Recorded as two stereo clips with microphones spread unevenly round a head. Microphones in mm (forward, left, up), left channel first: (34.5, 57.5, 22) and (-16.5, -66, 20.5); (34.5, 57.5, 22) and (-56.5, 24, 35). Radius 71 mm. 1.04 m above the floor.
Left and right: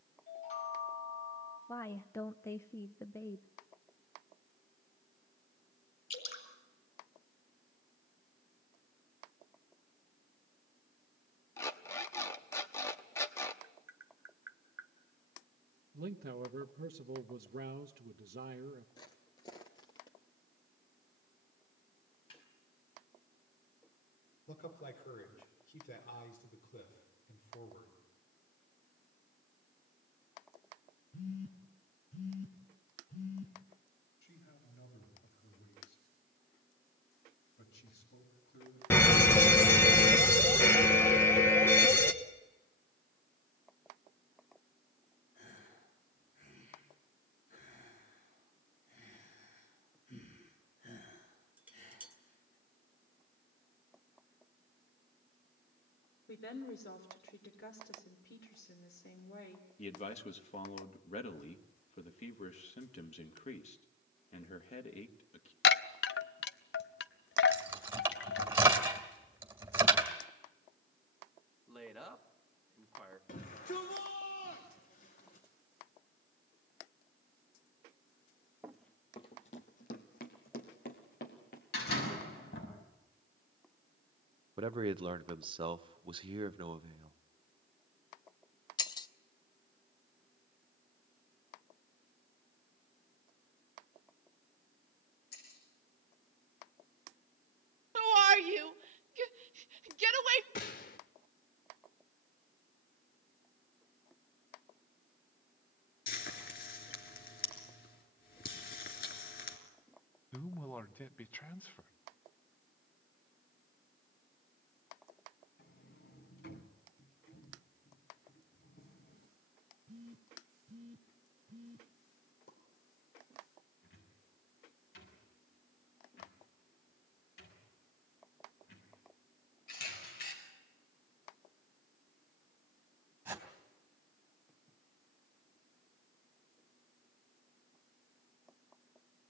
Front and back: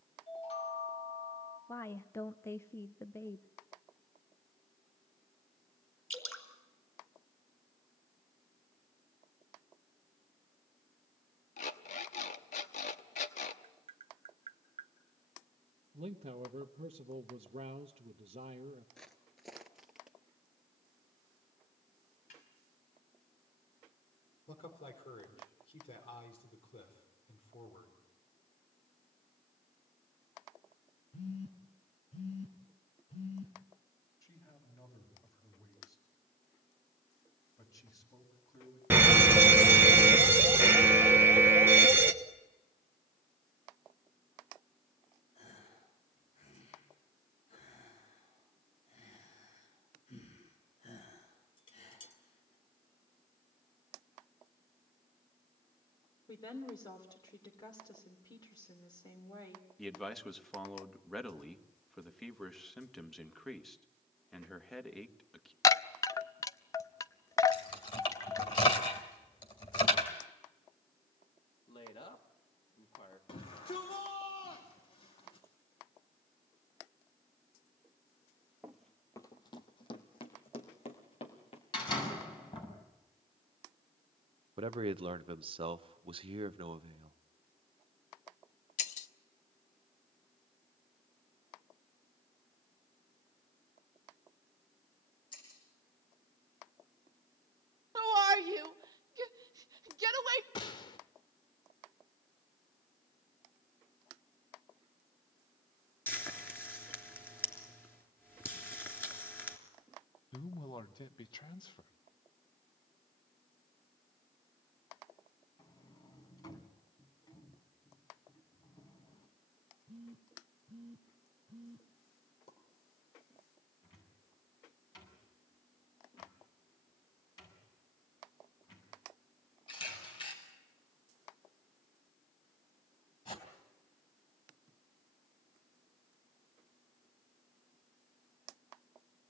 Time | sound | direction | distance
0.3 | a chime | 35° left | 3 m
1.7 | a woman speaking | 15° left | 0.8 m
6.1 | dripping | 90° left | 4.5 m
11.6 | an alarm clock | 5° right | 0.9 m
13.6 | tapping | 175° left | 0.8 m
15.9 | a man speaking | 125° right | 0.9 m
19.0 | footsteps | 110° left | 1.2 m
22.3 | a snare drum | 15° left | 4 m
24.5 | a man speaking | 40° left | 4.5 m
31.1 | a phone buzzing | 35° left | 4 m
34.2 | a man speaking | 75° left | 6.5 m
38.9 | a fire alarm | 135° left | 1.3 m
45.4 | a gasp | 35° left | 4.5 m
51.6 | dishes clattering | 35° right | 2.5 m
56.3 | a woman speaking | 65° left | 3 m
59.8 | a man speaking | 105° left | 1.8 m
65.6 | a chime | 80° left | 0.7 m
67.5 | keys jangling | 40° right | 3 m
71.7 | a woman speaking | 25° right | 2 m
73.3 | a shout | 45° left | 2.5 m
78.6 | running footsteps | 175° right | 1.0 m
81.7 | a door slam | 60° left | 6.5 m
84.6 | a man speaking | 150° right | 0.8 m
88.8 | breaking glass | 5° left | 0.6 m
95.3 | breaking glass | 60° left | 8.5 m
98.0 | a shout | 100° right | 0.6 m
100.5 | a gunshot | 60° left | 1.0 m
106.1 | frying | 95° left | 3.5 m
110.3 | a man speaking | 10° right | 0.9 m
115.6 | a sliding door | 70° left | 1.8 m
119.9 | a phone buzzing | 80° right | 1.5 m
122.5 | a pop | 45° left | 4 m
123.8 | a cupboard door | 70° left | 7.5 m
129.7 | a camera shutter | 55° left | 6 m
133.2 | a whoosh | 35° right | 3.5 m